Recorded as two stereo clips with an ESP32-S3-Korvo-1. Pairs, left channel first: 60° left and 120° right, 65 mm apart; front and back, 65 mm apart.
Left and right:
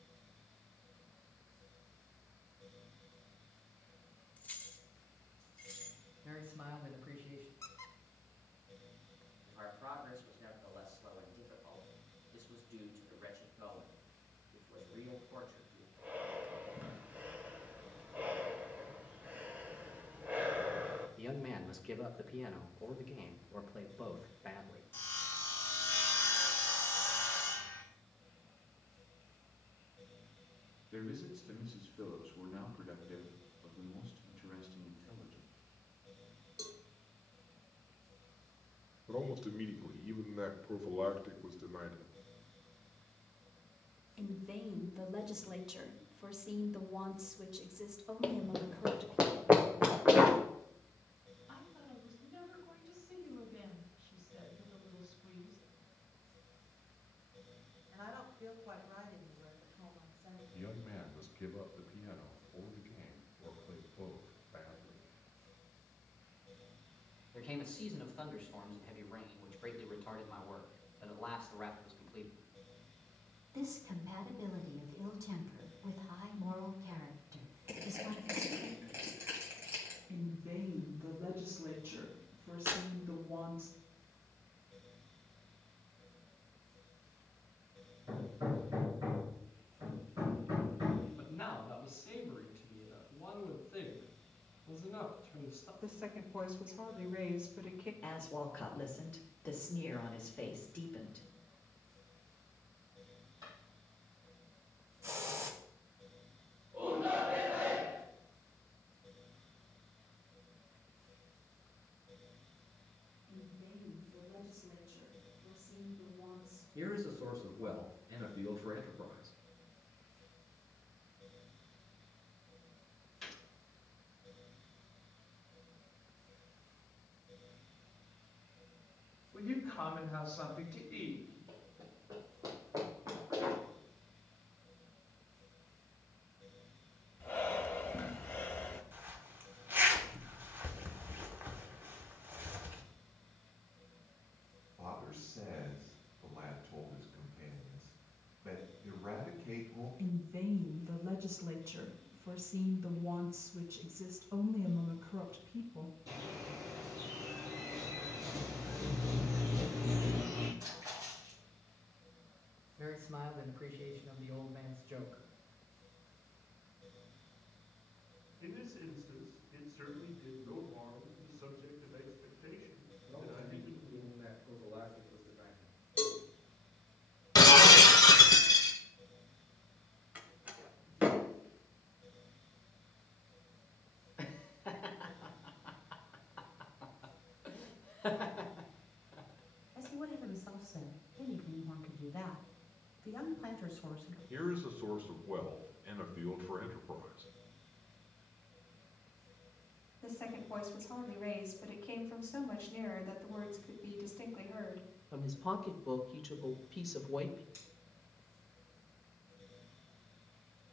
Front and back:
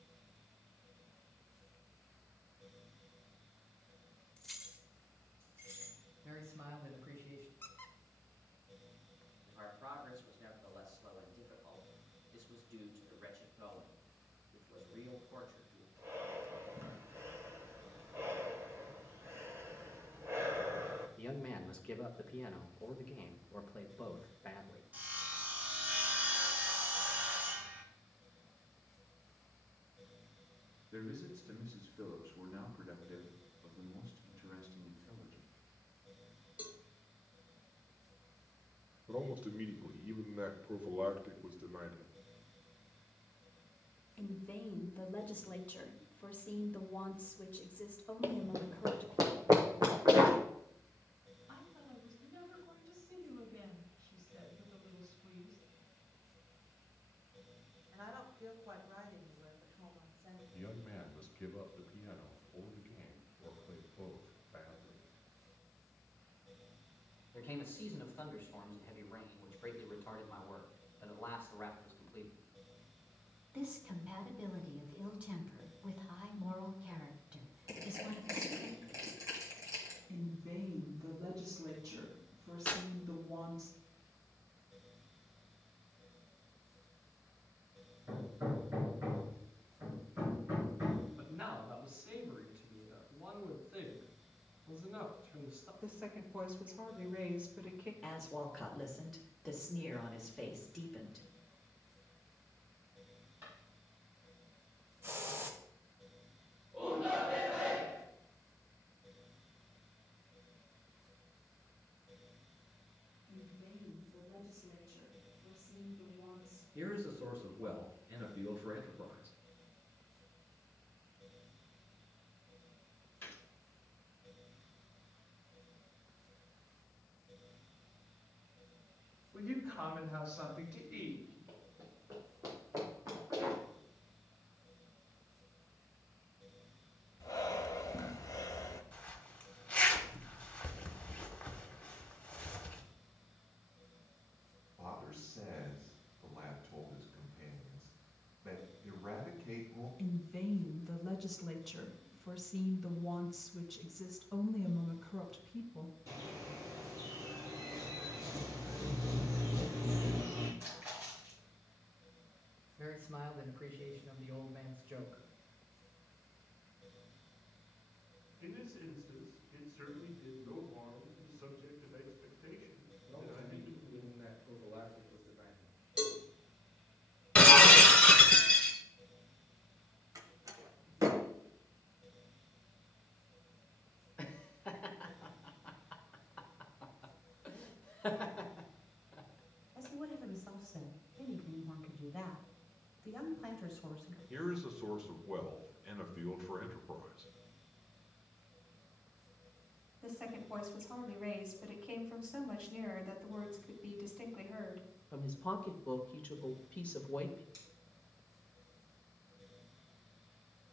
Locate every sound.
4.4 s keys jangling: 45° left, 0.5 m; by 6.0 s 135° left, 2 m
6.2 s a man speaking: 170° right, 1.5 m
7.6 s a squeak: 50° left, 0.6 m
9.5 s a man speaking: 150° right, 3.5 m
15.9 s breathing: 170° right, 0.8 m
21.2 s a man speaking: 35° right, 0.8 m
24.9 s sawing: 115° left, 1.2 m
30.9 s a man speaking: 155° left, 2.5 m
36.6 s a cowbell: 115° right, 0.6 m
39.1 s a man speaking: 175° left, 0.8 m
44.2 s a woman speaking: 45° right, 1.0 m
48.2 s running footsteps: 125° left, 0.6 m; by 50.4 s 175° left, 2 m
51.5 s a woman speaking: 165° left, 3.5 m
57.9 s a woman speaking: 150° right, 2 m
60.5 s a man speaking: 55° left, 1.4 m
67.3 s a man speaking: 10° left, 1.6 m
73.5 s a woman speaking: 115° right, 1.7 m
77.7 s crushing: 165° right, 2 m
80.1 s a woman speaking: 170° right, 3.5 m
82.7 s tearing paper: 70° right, 0.8 m
88.1 s hammering: 140° right, 4.5 m
91.2 s a man speaking: 115° left, 2.5 m
95.8 s a woman speaking: 155° right, 1.4 m
98.0 s a woman speaking: 85° left, 1.1 m
103.4 s a drawer: 130° right, 3.5 m
105.0 s a hiss: 140° right, 1.0 m
106.7 s a shout: 115° right, 1.1 m
113.3 s a woman speaking: 150° right, 4 m
116.8 s a man speaking: 130° right, 4.5 m
123.2 s a gunshot: 20° right, 1.3 m
129.3 s a woman speaking: 120° left, 2.5 m
131.5 s running footsteps: 140° right, 4 m; by 133.6 s 155° right, 3.5 m
137.2 s breathing: 5° left, 0.8 m
138.9 s a zipper: 70° right, 0.9 m
144.8 s a man speaking: 155° right, 2 m
150.0 s a woman speaking: 90° right, 1.6 m
156.1 s a bird: 140° right, 3 m
160.6 s a splash: 135° right, 3 m
162.8 s a man speaking: 130° right, 1.1 m
168.4 s a man speaking: 135° right, 4 m
173.1 s a man speaking: 145° right, 3.5 m
176.0 s a cowbell: 105° left, 1.8 m
177.3 s breaking glass: 75° left, 1.1 m
180.2 s a door slam: 175° left, 1.0 m
184.2 s laughter: 45° left, 0.8 m
189.8 s a woman speaking: 105° left, 1.8 m
194.3 s a man speaking: 110° right, 1.0 m
200.0 s a woman speaking: 115° left, 2.5 m
205.1 s a woman speaking: 35° right, 0.9 m
207.5 s scissors: 160° right, 3.5 m